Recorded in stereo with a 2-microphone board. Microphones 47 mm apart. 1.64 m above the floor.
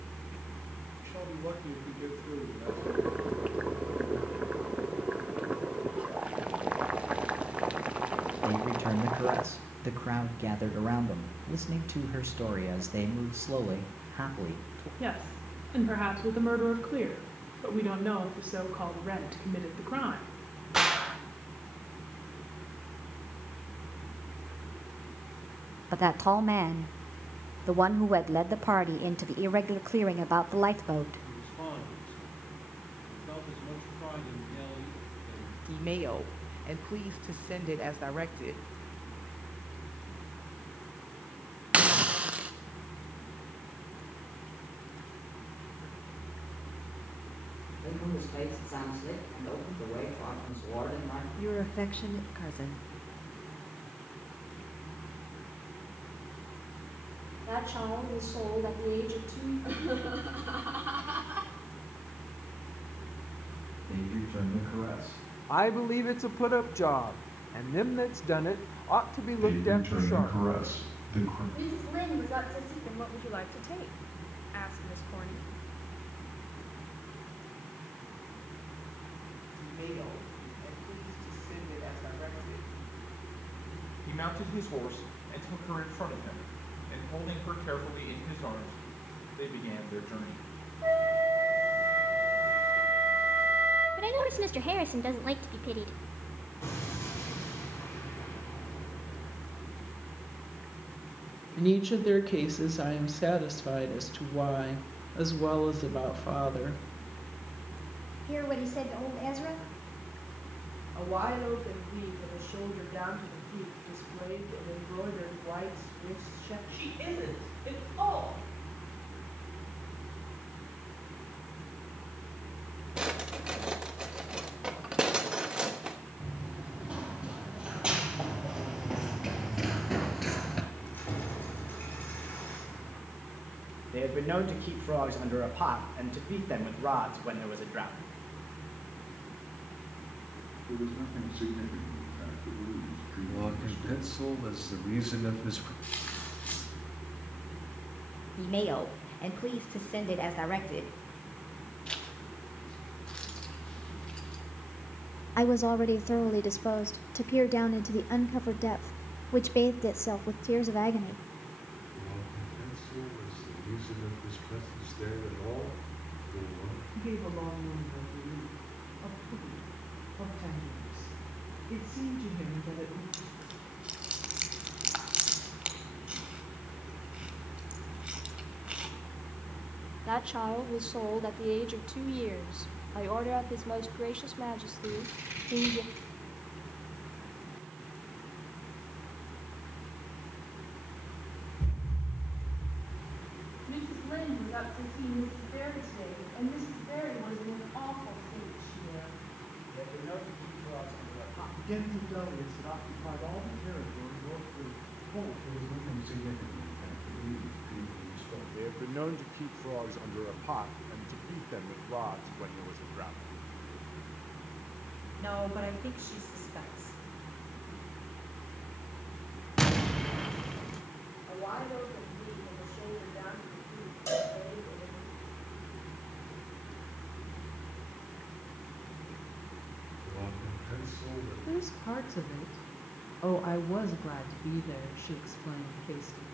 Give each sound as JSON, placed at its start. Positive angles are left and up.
{"t": 1.0, "sound": "a man speaking", "side_deg": -80, "distance_m": 2.5}
{"t": 2.7, "sound": "boiling", "side_deg": -25, "distance_m": 0.6}
{"t": 8.4, "sound": "a man speaking", "side_deg": -65, "distance_m": 1.2}
{"t": 15.0, "sound": "a woman speaking", "side_deg": -30, "distance_m": 2.0}
{"t": 20.7, "sound": "a gunshot", "side_deg": -10, "distance_m": 1.2}
{"t": 25.9, "sound": "a woman speaking", "side_deg": -70, "distance_m": 0.5}
{"t": 31.2, "sound": "a man speaking", "side_deg": 35, "distance_m": 2.5}
{"t": 35.6, "sound": "a woman speaking", "side_deg": -30, "distance_m": 0.7}
{"t": 41.7, "sound": "a hiss", "side_deg": -30, "distance_m": 0.7}
{"t": 47.8, "sound": "a man speaking", "side_deg": 40, "distance_m": 5.0}
{"t": 51.4, "sound": "a woman speaking", "side_deg": 30, "distance_m": 1.0}
{"t": 57.5, "sound": "a woman speaking", "side_deg": -75, "distance_m": 4.5}
{"t": 59.6, "sound": "laughter", "side_deg": -50, "distance_m": 4.0}
{"t": 63.9, "sound": "a man speaking", "side_deg": -75, "distance_m": 3.5}
{"t": 65.5, "sound": "a woman speaking", "side_deg": 80, "distance_m": 0.6}
{"t": 69.4, "sound": "a man speaking", "side_deg": -65, "distance_m": 4.5}
{"t": 71.5, "sound": "a woman speaking", "side_deg": -70, "distance_m": 7.0}
{"t": 72.8, "sound": "a woman speaking", "side_deg": 50, "distance_m": 1.4}
{"t": 79.6, "sound": "a woman speaking", "side_deg": -90, "distance_m": 4.0}
{"t": 84.1, "sound": "a man speaking", "side_deg": 65, "distance_m": 2.5}
{"t": 90.8, "sound": "a flute", "side_deg": -75, "distance_m": 4.0}
{"t": 94.0, "sound": "a woman speaking", "side_deg": -40, "distance_m": 0.8}
{"t": 96.6, "sound": "an explosion", "side_deg": 80, "distance_m": 4.5}
{"t": 101.6, "sound": "a woman speaking", "side_deg": 0, "distance_m": 1.6}
{"t": 108.3, "sound": "a woman speaking", "side_deg": 15, "distance_m": 3.0}
{"t": 111.0, "sound": "a woman speaking", "side_deg": -70, "distance_m": 3.0}
{"t": 116.7, "sound": "a woman speaking", "side_deg": -50, "distance_m": 8.0}
{"t": 123.0, "sound": "a drawer", "side_deg": -20, "distance_m": 1.3}
{"t": 126.2, "sound": "running footsteps", "side_deg": -30, "distance_m": 3.5}
{"t": 130.7, "sound": "keys jangling", "side_deg": 50, "distance_m": 3.5}
{"t": 133.9, "sound": "a man speaking", "side_deg": -45, "distance_m": 2.0}
{"t": 140.7, "sound": "a man speaking", "side_deg": -35, "distance_m": 4.0}
{"t": 143.3, "sound": "a man speaking", "side_deg": -10, "distance_m": 2.5}
{"t": 145.8, "sound": "tearing paper", "side_deg": 35, "distance_m": 4.5}
{"t": 148.4, "sound": "a woman speaking", "side_deg": 35, "distance_m": 1.1}
{"t": 151.9, "sound": "a zipper", "side_deg": 20, "distance_m": 1.6}
{"t": 155.4, "sound": "a woman speaking", "side_deg": 65, "distance_m": 0.6}
{"t": 162.0, "sound": "a man speaking", "side_deg": 25, "distance_m": 3.5}
{"t": 166.9, "sound": "a woman speaking", "side_deg": -40, "distance_m": 2.5}
{"t": 173.1, "sound": "chewing", "side_deg": -25, "distance_m": 1.6}
{"t": 180.1, "sound": "a woman speaking", "side_deg": -20, "distance_m": 0.8}
{"t": 184.8, "sound": "scissors", "side_deg": -80, "distance_m": 6.5}
{"t": 191.6, "sound": "a thud", "side_deg": 55, "distance_m": 8.5}
{"t": 193.7, "sound": "a woman speaking", "side_deg": 75, "distance_m": 8.0}
{"t": 199.7, "sound": "a man speaking", "side_deg": 70, "distance_m": 7.0}
{"t": 201.6, "sound": "a man speaking", "side_deg": -10, "distance_m": 3.0}
{"t": 205.4, "sound": "a man speaking", "side_deg": -40, "distance_m": 4.5}
{"t": 208.5, "sound": "a man speaking", "side_deg": -70, "distance_m": 0.9}
{"t": 215.2, "sound": "a woman speaking", "side_deg": -55, "distance_m": 2.5}
{"t": 219.6, "sound": "an explosion", "side_deg": 10, "distance_m": 1.1}
{"t": 221.3, "sound": "a woman speaking", "side_deg": 75, "distance_m": 6.0}
{"t": 224.1, "sound": "a cowbell", "side_deg": 85, "distance_m": 8.5}
{"t": 230.1, "sound": "a man speaking", "side_deg": -80, "distance_m": 5.5}
{"t": 231.5, "sound": "a woman speaking", "side_deg": 70, "distance_m": 1.6}